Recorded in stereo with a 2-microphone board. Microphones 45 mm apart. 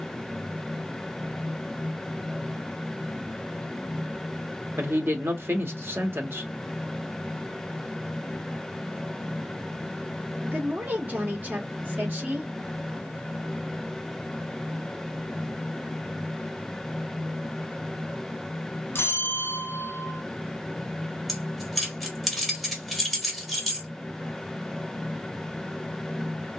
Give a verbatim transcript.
But he did not finish the sentence. Good morning, Johnny Chuck, said she.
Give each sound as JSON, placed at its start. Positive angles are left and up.
{"t": 4.8, "sound": "a woman speaking", "side_deg": -55, "distance_m": 1.1}
{"t": 10.5, "sound": "a woman speaking", "side_deg": -40, "distance_m": 1.7}
{"t": 18.9, "sound": "a bell", "side_deg": 60, "distance_m": 0.7}
{"t": 21.3, "sound": "keys jangling", "side_deg": 0, "distance_m": 1.4}